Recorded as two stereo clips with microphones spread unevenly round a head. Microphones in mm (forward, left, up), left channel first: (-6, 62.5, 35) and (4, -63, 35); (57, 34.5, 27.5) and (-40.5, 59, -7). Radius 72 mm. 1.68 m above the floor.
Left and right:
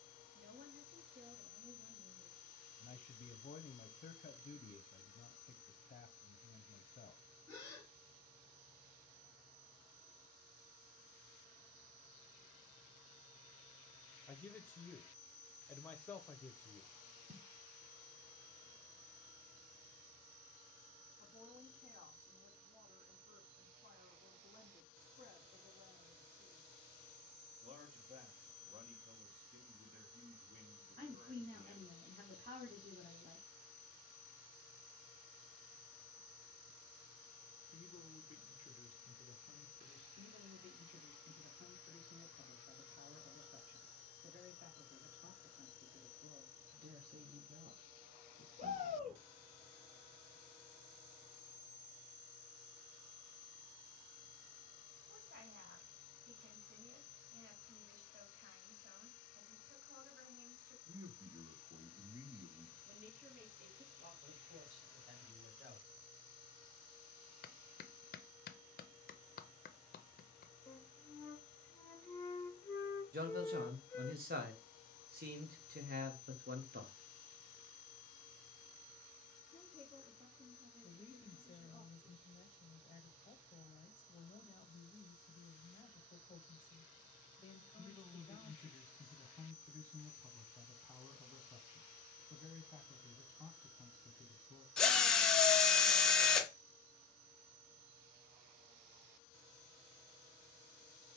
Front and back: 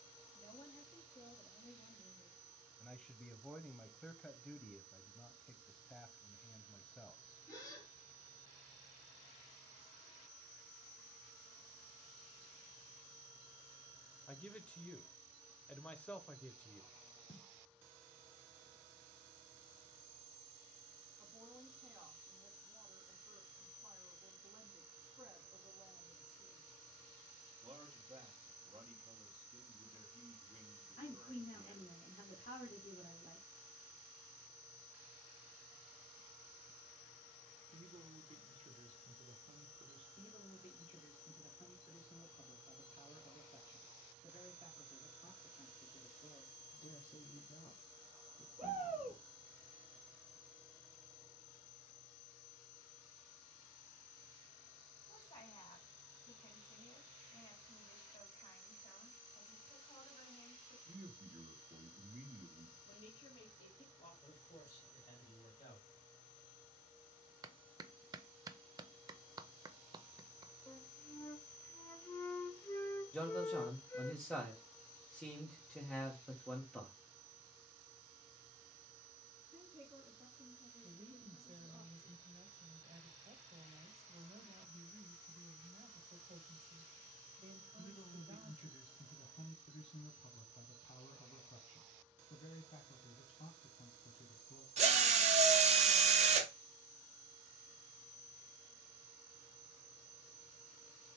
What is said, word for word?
No one has been killed and only one wounded. And I should be avoiding my clear-cut duty if I did not take this task in hand myself. I give it to you, and myself I give to you. A boiling chaos in which water and earth and fire were blended spread over land and sea. Large bats, ruddy colors spinning with their huge wings. I'm free now anyway, and have the power to do what I like. Evil will be introduced into the fun-produced... Evil will be introduced into the fun-producing republic by the power of reflection. The very faculty that taught the country to explode. I dare say you'd know. Woo! Of course I have, he continued in a peevish though kind tone as he took hold of her hand quickly. Leave the Iroquois immediately. When nature makes a pick-lock, of course it had to be worked out. Jean Valjean, on his side, seemed to have but one thought. Pen and paper or buckling covers. The weaving ceremonies in connection with agricultural rites will no doubt be believed to be of magical potency. They encourage Evil will be introduced into the fun-producing republic by the power of reflection, the very faculty which ought to constitute its role.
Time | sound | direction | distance
0.3 | a woman speaking | 75° right | 1.3 m
2.8 | a man speaking | 60° left | 0.6 m
7.5 | a gasp | 60° right | 3.5 m
14.3 | a man speaking | 25° left | 0.6 m
17.3 | a snare drum | 50° right | 0.8 m
21.2 | a woman speaking | 95° right | 1.9 m
27.6 | a man speaking | 130° right | 1.5 m
31.0 | a woman speaking | 45° right | 1.3 m
37.7 | a man speaking | 135° left | 0.6 m
40.2 | a man speaking | 60° right | 1.8 m
46.7 | a woman speaking | 60° right | 0.7 m
48.6 | a shout | 120° right | 1.8 m
55.1 | a woman speaking | 65° right | 3.5 m
60.9 | a man speaking | 150° right | 1.9 m
62.9 | a woman speaking | 65° right | 2.5 m
64.2 | a man speaking | 65° right | 3 m
67.4 | a clap | 105° left | 0.5 m
70.7 | a flute | 25° left | 0.5 m
73.1 | a man speaking | 100° right | 1.1 m
79.5 | a woman speaking | 120° right | 1.7 m
80.8 | a woman speaking | 145° left | 1.1 m
87.8 | a man speaking | 5° right | 1.2 m
94.8 | a drill | straight behind | 0.6 m